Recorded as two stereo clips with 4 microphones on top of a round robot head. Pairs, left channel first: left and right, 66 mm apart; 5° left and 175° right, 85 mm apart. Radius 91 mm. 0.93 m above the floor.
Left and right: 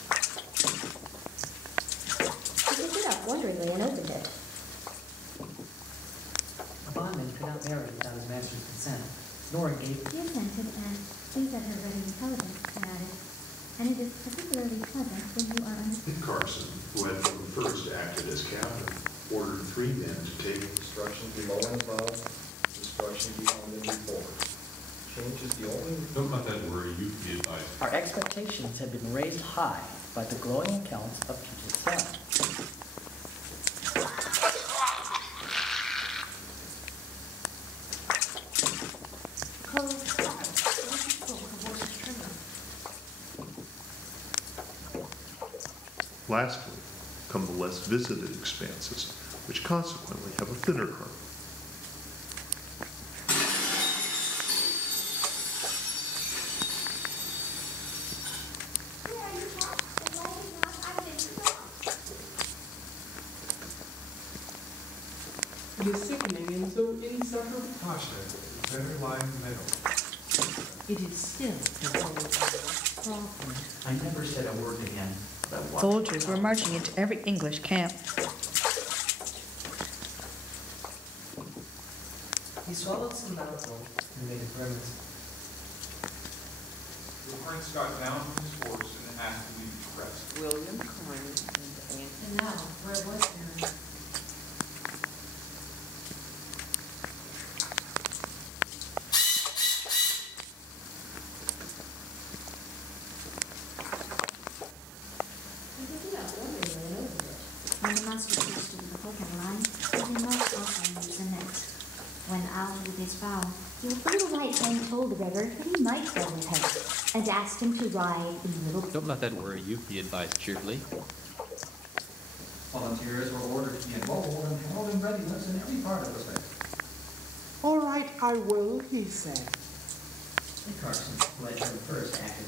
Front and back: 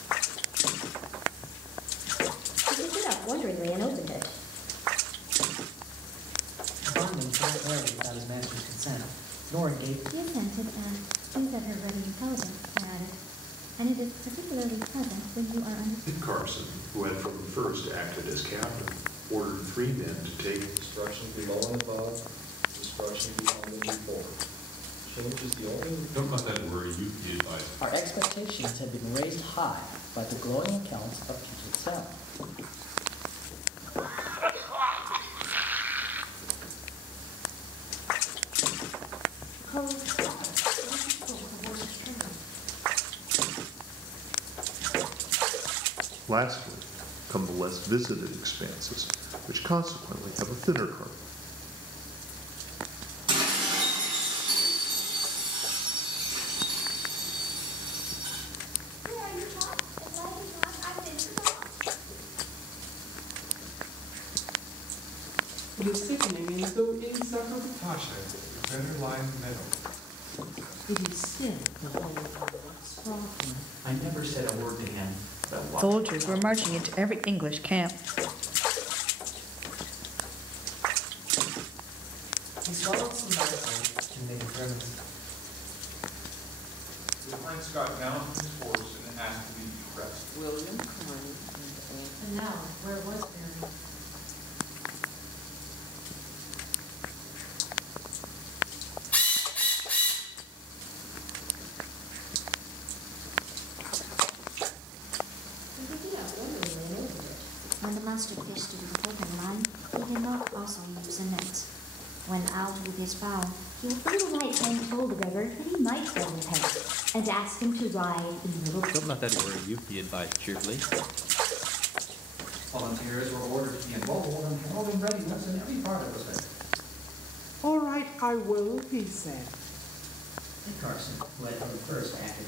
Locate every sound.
2.7 s a woman speaking: 60° right, 1.4 m
6.9 s a man speaking: 145° left, 1.9 m
10.1 s a woman speaking: 145° left, 0.9 m
16.1 s a man speaking: 125° left, 3.5 m
20.8 s a man speaking: 160° left, 3 m
26.1 s a man speaking: 145° left, 3.5 m
27.8 s a man speaking: 25° left, 1.5 m
34.0 s a cough: 165° left, 0.9 m
39.6 s a woman speaking: 25° left, 2 m
46.3 s a man speaking: 175° right, 0.9 m
53.3 s dishes clattering: 155° left, 7 m
59.1 s a woman speaking: 110° left, 4.5 m
65.8 s a woman speaking: 125° left, 6.5 m
67.8 s a man speaking: 105° left, 5.5 m
70.9 s a woman speaking: 25° left, 1.3 m
73.8 s a man speaking: 140° left, 4 m
75.8 s a woman speaking: 135° right, 0.6 m
82.7 s a man speaking: 125° left, 5.5 m
87.3 s a man speaking: 110° left, 5 m
90.3 s a woman speaking: 30° left, 2 m
92.2 s a woman speaking: 135° left, 6.5 m
99.1 s a drill: 80° left, 4 m
105.8 s a woman speaking: 175° left, 2.0 m
107.8 s a woman speaking: 145° left, 1.4 m
114.0 s a woman speaking: 55° right, 1.0 m
118.9 s a man speaking: 25° right, 0.6 m
122.7 s a man speaking: 125° left, 6 m
127.6 s a woman speaking: 55° right, 0.9 m
130.7 s a man speaking: 160° left, 4.5 m